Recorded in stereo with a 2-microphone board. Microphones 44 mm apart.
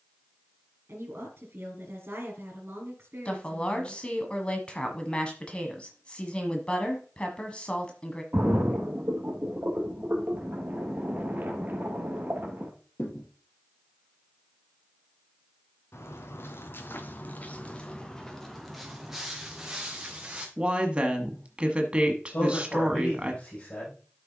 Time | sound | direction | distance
0.9 | a woman speaking | 55° right (ahead or behind) | 3 m
3.2 | a woman speaking | 25° left (ahead or behind) | 1.4 m
8.3 | a splash | 40° right (ahead or behind) | 2.5 m
13.0 | a thud | 65° left (ahead or behind) | 3 m
15.9 | footsteps | 75° left (ahead or behind) | 1.6 m
20.6 | a woman speaking | 20° right (ahead or behind) | 1.3 m
22.3 | a man speaking | 45° left (ahead or behind) | 6.5 m